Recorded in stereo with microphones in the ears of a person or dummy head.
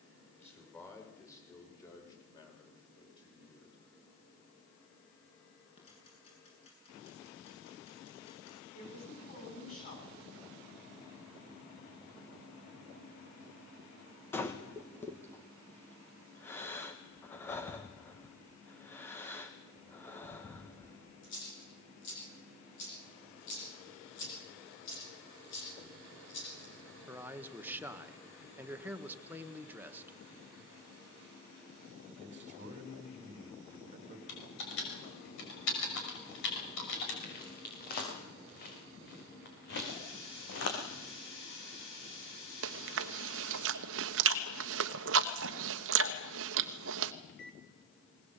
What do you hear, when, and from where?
0.4 s a man speaking: 15° left (ahead or behind), 6 m; by 3.8 s 30° left (ahead or behind), 7.5 m
5.8 s ticking: 40° left (ahead or behind), 9 m
8.7 s a woman speaking: 40° left (ahead or behind), 7 m
14.3 s breathing: 10° left (ahead or behind), 1.7 m
21.2 s a dropped coin: 60° left (ahead or behind), 5 m
27.1 s a man speaking: 10° right (ahead or behind), 1.3 m
32.2 s a man speaking: 40° right (ahead or behind), 3.5 m
34.3 s typing on a keyboard: 75° left (ahead or behind), 5.5 m
37.2 s footsteps: 55° left (ahead or behind), 8 m; by 40.8 s 70° left (ahead or behind), 5 m
39.9 s a running tap: 75° left (ahead or behind), 8.5 m
42.6 s chewing: 80° right, 1.1 m
47.3 s a microwave: 70° left (ahead or behind), 2.5 m